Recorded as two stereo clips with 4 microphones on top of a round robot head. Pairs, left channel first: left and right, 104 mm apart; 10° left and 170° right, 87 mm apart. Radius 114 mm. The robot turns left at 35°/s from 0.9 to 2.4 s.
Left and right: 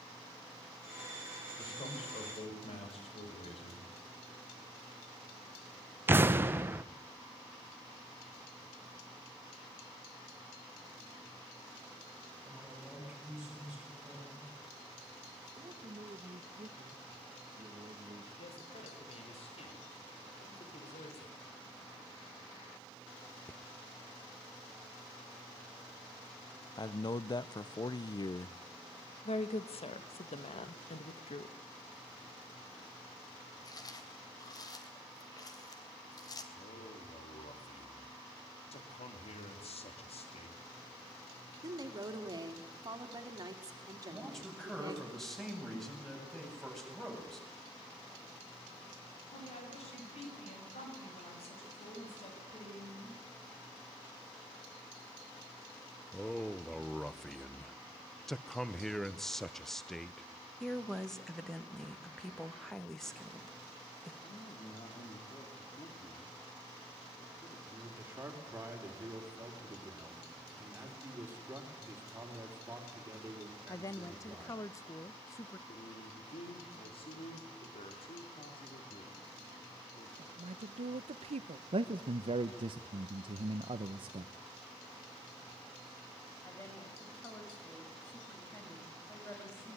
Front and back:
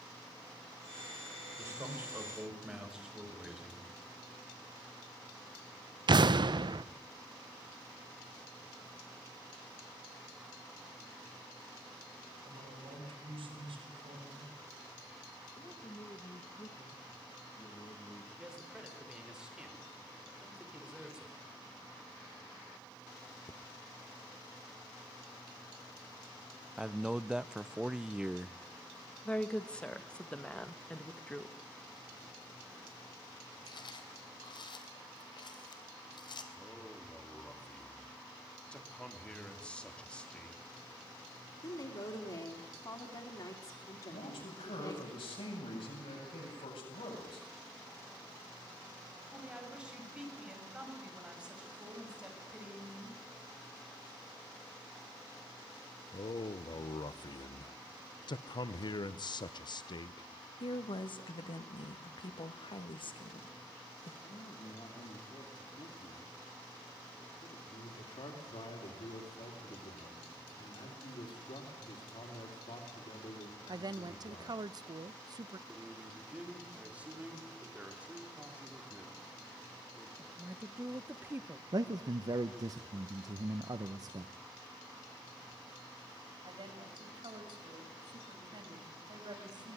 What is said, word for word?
Response of both masts will wait. He has the credit for being a scamp. I think he deserves it. I've known that for forty years. Very good, sir, said the man, and withdrew. To come here in such a state. Then they rode away, followed by the knights and gentlemen. Wants recur for the same reason that they first rose. Honey, I wish you'd beat me and thump me when I'm such a fool instead of pitying me. Oh, the ruffian. To come here in such a state. Here was evidently a people highly skilled. With a sharp cry, the hero fell to the ground, and as he was struck, his comrades fought together with... I then went to the colored school, super... What to do with the people? Life has been very disappointing to him in other respects.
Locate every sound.
1.6 s a man speaking: 140° left, 5 m; by 3.9 s 110° left, 5 m
6.1 s an explosion: 155° right, 0.8 m
12.4 s a man speaking: 170° right, 7.5 m
15.6 s a man speaking: 45° right, 2 m
18.4 s a man speaking: 110° left, 4.5 m
23.5 s breathing: 25° left, 0.7 m
26.8 s a man speaking: 110° left, 0.6 m
29.2 s a woman speaking: 90° left, 1.5 m
33.6 s chewing: 40° left, 2.5 m
36.5 s a man speaking: 90° left, 3 m
41.6 s a woman speaking: 40° right, 3 m
44.1 s a man speaking: 5° left, 8 m
49.3 s a woman speaking: 115° left, 7 m
56.1 s a man speaking: 5° left, 0.8 m
60.6 s a woman speaking: 5° left, 2.0 m
64.2 s a man speaking: 50° left, 3.5 m
67.7 s a man speaking: 25° right, 4 m
73.7 s a woman speaking: 150° left, 0.7 m
75.7 s a man speaking: 115° left, 3.5 m
80.2 s a woman speaking: 100° right, 0.6 m
81.7 s a man speaking: 125° right, 0.7 m
86.4 s a woman speaking: 160° left, 5.5 m